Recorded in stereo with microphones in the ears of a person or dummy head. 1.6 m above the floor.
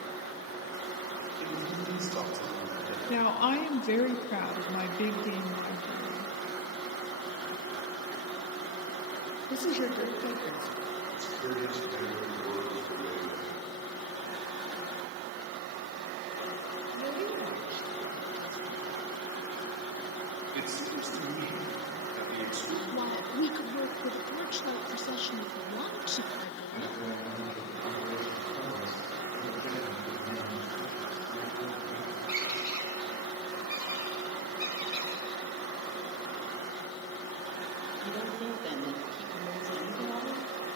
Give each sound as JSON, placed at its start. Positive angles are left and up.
{"t": 1.4, "sound": "a man speaking", "side_deg": -35, "distance_m": 4.5}
{"t": 3.1, "sound": "a woman speaking", "side_deg": 40, "distance_m": 0.9}
{"t": 9.5, "sound": "a woman speaking", "side_deg": 45, "distance_m": 1.3}
{"t": 11.1, "sound": "a man speaking", "side_deg": -25, "distance_m": 5.5}
{"t": 16.9, "sound": "a woman speaking", "side_deg": -55, "distance_m": 2.0}
{"t": 20.5, "sound": "a man speaking", "side_deg": -75, "distance_m": 3.0}
{"t": 22.9, "sound": "a woman speaking", "side_deg": 60, "distance_m": 0.8}
{"t": 26.7, "sound": "a man speaking", "side_deg": 15, "distance_m": 4.0}
{"t": 32.3, "sound": "a squeak", "side_deg": -10, "distance_m": 5.5}
{"t": 38.0, "sound": "a woman speaking", "side_deg": -35, "distance_m": 3.0}